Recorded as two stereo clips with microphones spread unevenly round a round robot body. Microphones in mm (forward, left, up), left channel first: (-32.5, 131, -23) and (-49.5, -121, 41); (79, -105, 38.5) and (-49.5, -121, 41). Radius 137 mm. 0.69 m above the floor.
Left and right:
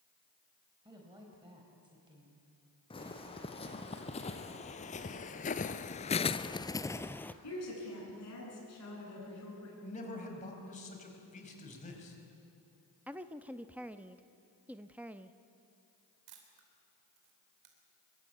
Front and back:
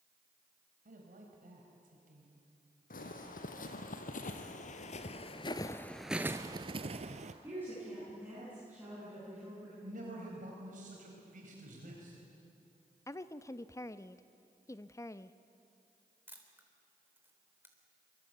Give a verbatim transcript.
"I'd have liked that," said Dan. "Here's a cat, lads," shouted Uncle Hubert. "Never had Botmas such a feast as this." Everything can be parodied, even parody.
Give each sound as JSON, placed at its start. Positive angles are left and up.
{"t": 0.8, "sound": "a woman speaking", "azimuth_deg": -170, "distance_m": 3.5}
{"t": 2.9, "sound": "footsteps", "azimuth_deg": 10, "distance_m": 2.0}
{"t": 7.4, "sound": "a woman speaking", "azimuth_deg": 105, "distance_m": 8.5}
{"t": 9.8, "sound": "a man speaking", "azimuth_deg": 145, "distance_m": 4.5}
{"t": 13.1, "sound": "a woman speaking", "azimuth_deg": 20, "distance_m": 0.6}
{"t": 16.3, "sound": "a camera shutter", "azimuth_deg": -100, "distance_m": 3.5}